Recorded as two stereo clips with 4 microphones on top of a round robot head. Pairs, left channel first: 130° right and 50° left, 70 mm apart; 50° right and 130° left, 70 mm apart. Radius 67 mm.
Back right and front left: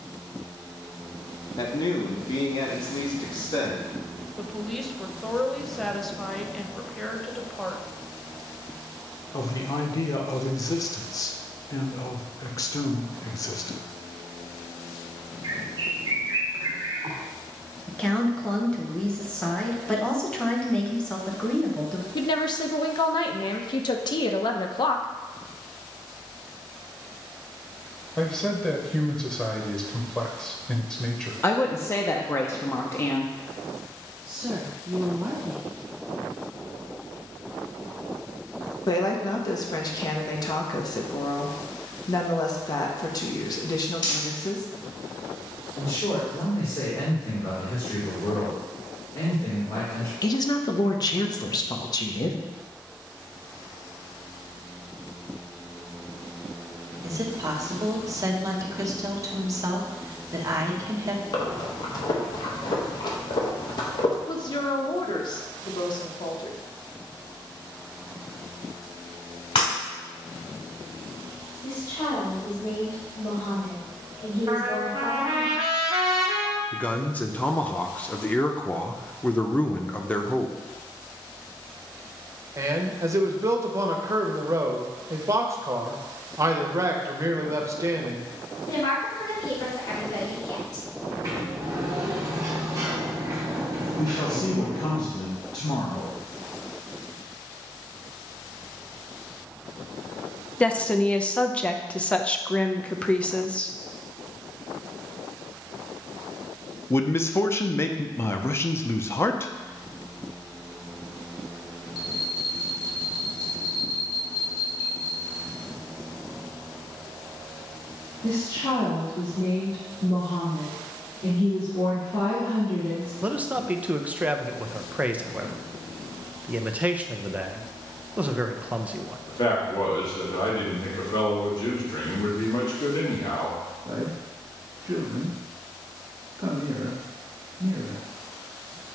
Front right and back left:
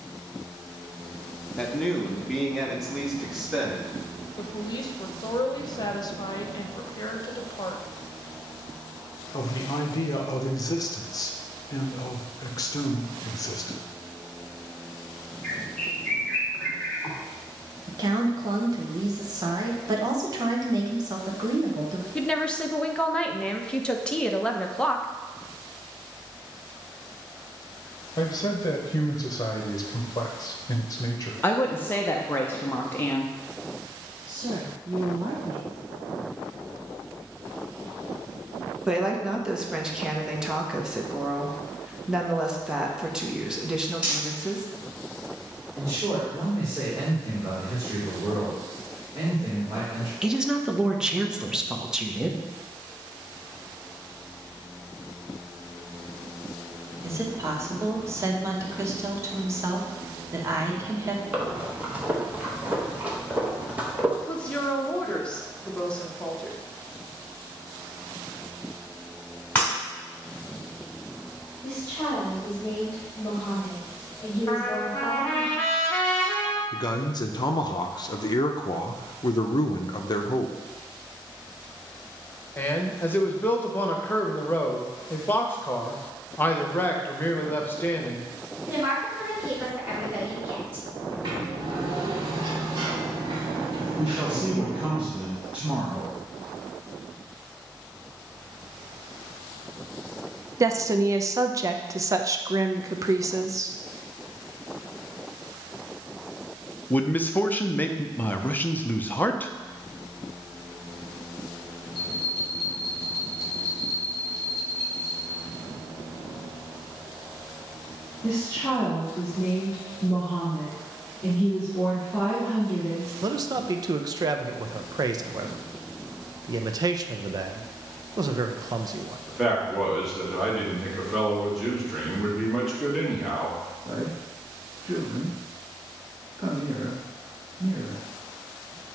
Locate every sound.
1.6 s a man speaking: 125° right, 0.9 m; by 4.3 s 150° right, 2.5 m
4.4 s a woman speaking: 45° right, 0.8 m
9.3 s a man speaking: 90° right, 0.8 m
15.4 s a bird: 25° left, 1.0 m
17.9 s a woman speaking: 155° left, 0.9 m
22.1 s a woman speaking: 125° right, 0.7 m
28.2 s a man speaking: 55° right, 0.9 m
31.4 s a woman speaking: 95° right, 0.6 m
34.2 s a woman speaking: 120° left, 1.0 m
38.8 s a woman speaking: 150° right, 0.8 m
44.0 s crumpling: 150° right, 3 m
45.8 s a man speaking: 165° right, 2.5 m
50.2 s a woman speaking: 150° right, 0.8 m
57.0 s a woman speaking: 85° left, 1.2 m
61.3 s breathing: 155° right, 1.0 m
64.3 s a woman speaking: 125° right, 1.2 m
69.5 s breaking glass: 115° right, 2.5 m
71.6 s a woman speaking: 125° right, 2.5 m
74.5 s a trumpet: 10° left, 0.8 m
76.7 s a man speaking: 60° right, 0.6 m
82.6 s a man speaking: 10° left, 1.0 m
88.7 s a woman speaking: 160° right, 3 m
91.0 s a sliding door: 100° left, 1.2 m
94.0 s a man speaking: 155° right, 1.0 m
100.6 s a woman speaking: 160° left, 0.6 m
106.9 s a man speaking: 100° right, 0.6 m
112.0 s a bell: 140° right, 2.5 m
118.2 s a woman speaking: 110° right, 2.5 m
123.2 s a man speaking: 115° left, 0.6 m
129.3 s a man speaking: 140° right, 1.8 m
133.8 s a man speaking: 90° left, 1.7 m